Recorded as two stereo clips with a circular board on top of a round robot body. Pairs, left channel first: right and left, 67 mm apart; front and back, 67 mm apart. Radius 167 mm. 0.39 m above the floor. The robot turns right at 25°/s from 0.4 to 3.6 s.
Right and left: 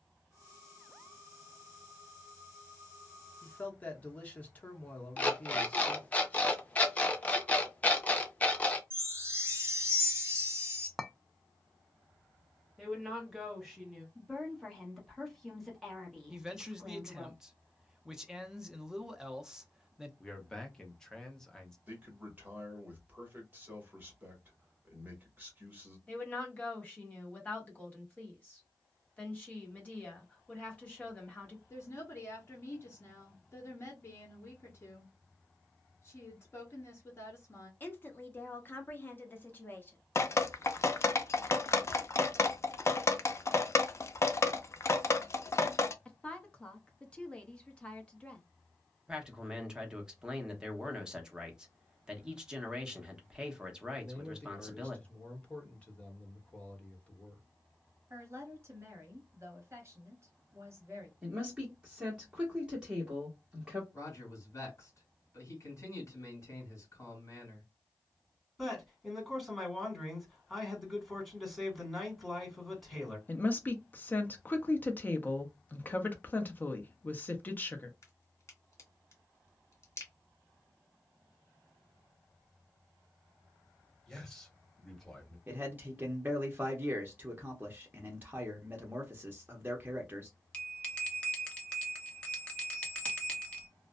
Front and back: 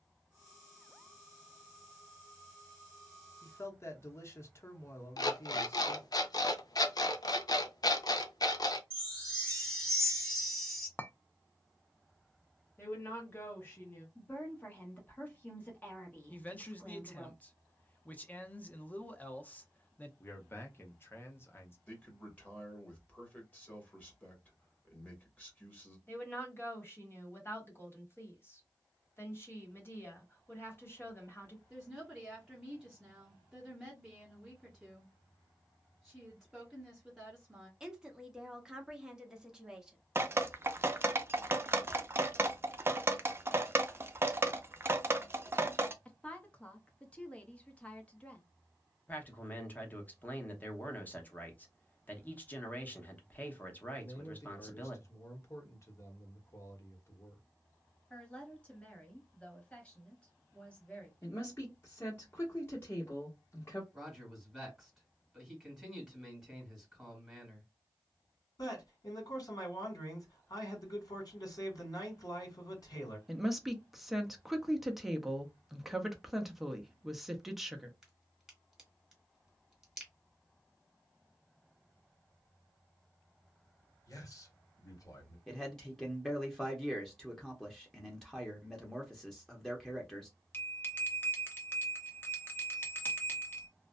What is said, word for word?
He felt that delicious turmoil of ideas. They would not go, she knew. Burn for him the perfumes of Araby. He ventures the attempt, which ends in little else than... We are back in Trans Einstein. They could retire with perfect self-respect and make excuses. They would not go, she knew, without the Golden Fleece. Then she, Medea, would have to show them how to... There's nobody after me just now, though there might be in a week or two. She had spoken this without a smile. Instantly, Daryl comprehended the situation. At five o'clock, the two ladies retired to dress. Practical men tried to explain that there were no such rights, that each generation had to pay for its rights with responsibility. The more important to them than the quality of the work. Her letter to Mary, though affectionate, was very... It must be sent quickly to table and cover... Roger was vexed, but he continued to maintain his calm manner. But, in the course of my wanderings, I had the good fortune to save the ninth life of a tailor. It must be sent quickly to table and covered plentifully with sifted sugar. Yes, replied. It had taken barely five years to accomplish an entire metamorphosis of their characters.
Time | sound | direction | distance
3.4 | a man speaking | 35° right | 1.1 m
5.2 | an alarm clock | 25° right | 0.5 m
8.9 | a chime | 70° left | 1.6 m
11.0 | a clink | 5° right | 0.6 m
12.8 | a woman speaking | straight ahead | 1.1 m
14.2 | a woman speaking | 5° right | 1.2 m
16.3 | a man speaking | 20° left | 0.8 m
20.2 | a man speaking | 15° right | 0.9 m
21.9 | a man speaking | 50° left | 1.6 m
26.1 | a woman speaking | 35° right | 1.5 m
31.7 | a woman speaking | 95° right | 1.3 m
37.8 | a woman speaking | 110° right | 1.0 m
40.1 | dripping | 130° right | 0.5 m
46.0 | a woman speaking | 45° right | 1.0 m
49.1 | a man speaking | 25° left | 1.0 m
54.0 | a man speaking | 25° right | 1.2 m
58.1 | a woman speaking | 65° left | 1.8 m
61.2 | a woman speaking | 20° left | 1.5 m
63.9 | a man speaking | 90° right | 1.7 m
68.6 | a man speaking | 5° right | 1.8 m
73.3 | a woman speaking | 100° right | 0.8 m
78.0 | a crack | 100° right | 1.8 m
84.1 | a man speaking | 10° right | 1.6 m
85.5 | a man speaking | 80° left | 0.9 m
90.5 | a bell | 30° right | 1.1 m